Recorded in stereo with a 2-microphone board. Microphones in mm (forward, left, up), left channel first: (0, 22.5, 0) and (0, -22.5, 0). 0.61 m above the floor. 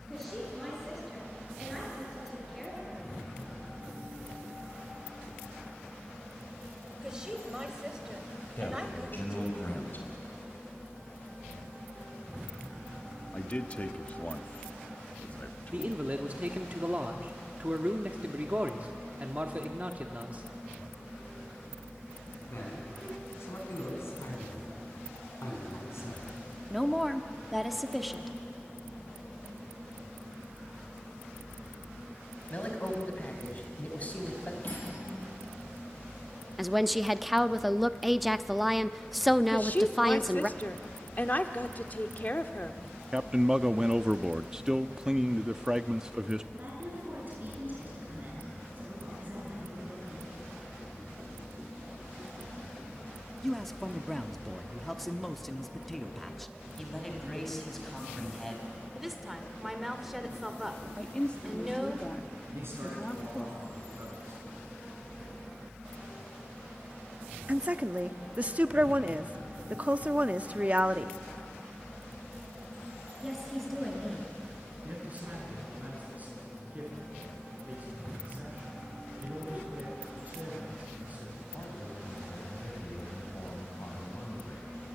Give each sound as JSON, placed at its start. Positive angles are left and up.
{"t": 0.1, "sound": "a woman speaking", "side_deg": 0, "distance_m": 9.0}
{"t": 7.0, "sound": "a woman speaking", "side_deg": -20, "distance_m": 3.0}
{"t": 8.6, "sound": "a man speaking", "side_deg": 45, "distance_m": 4.0}
{"t": 13.3, "sound": "a man speaking", "side_deg": 35, "distance_m": 0.8}
{"t": 15.7, "sound": "a man speaking", "side_deg": -35, "distance_m": 1.3}
{"t": 22.5, "sound": "a man speaking", "side_deg": 65, "distance_m": 6.5}
{"t": 26.7, "sound": "a woman speaking", "side_deg": 0, "distance_m": 1.5}
{"t": 32.5, "sound": "a man speaking", "side_deg": 30, "distance_m": 3.5}
{"t": 34.6, "sound": "cutlery clinking", "side_deg": 40, "distance_m": 9.0}
{"t": 36.6, "sound": "a woman speaking", "side_deg": 0, "distance_m": 0.6}
{"t": 39.5, "sound": "a woman speaking", "side_deg": 40, "distance_m": 1.4}
{"t": 43.1, "sound": "a man speaking", "side_deg": -15, "distance_m": 0.6}
{"t": 46.5, "sound": "a woman speaking", "side_deg": -45, "distance_m": 7.5}
{"t": 53.4, "sound": "a man speaking", "side_deg": 5, "distance_m": 0.8}
{"t": 56.8, "sound": "a man speaking", "side_deg": 5, "distance_m": 4.5}
{"t": 59.0, "sound": "a woman speaking", "side_deg": -5, "distance_m": 2.0}
{"t": 61.0, "sound": "a woman speaking", "side_deg": 25, "distance_m": 1.1}
{"t": 62.5, "sound": "a man speaking", "side_deg": -65, "distance_m": 8.5}
{"t": 67.5, "sound": "a woman speaking", "side_deg": -30, "distance_m": 0.8}
{"t": 73.2, "sound": "a woman speaking", "side_deg": 5, "distance_m": 7.5}
{"t": 74.8, "sound": "a man speaking", "side_deg": -35, "distance_m": 6.5}
{"t": 81.5, "sound": "a man speaking", "side_deg": 65, "distance_m": 4.0}